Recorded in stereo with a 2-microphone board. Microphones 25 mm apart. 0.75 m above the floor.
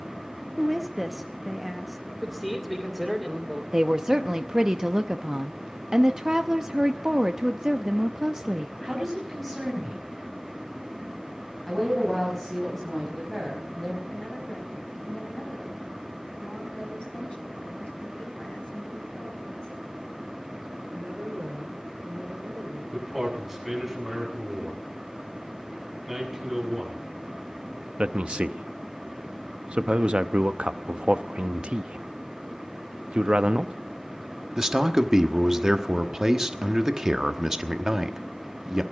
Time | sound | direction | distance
0.6 | a woman speaking | 5° right (ahead or behind) | 0.8 m
2.2 | a man speaking | 5° right (ahead or behind) | 2 m
3.7 | a woman speaking | 25° right (ahead or behind) | 0.6 m
8.8 | a man speaking | 5° left (ahead or behind) | 5.5 m
11.7 | a woman speaking | 15° left (ahead or behind) | 4.5 m
14.1 | a woman speaking | 40° left (ahead or behind) | 5 m
20.9 | a woman speaking | 55° right (ahead or behind) | 3 m
22.9 | a man speaking | centre (ahead or behind) | 8 m
28.0 | a man speaking | 45° right (ahead or behind) | 0.6 m
34.6 | a man speaking | 25° right (ahead or behind) | 1.1 m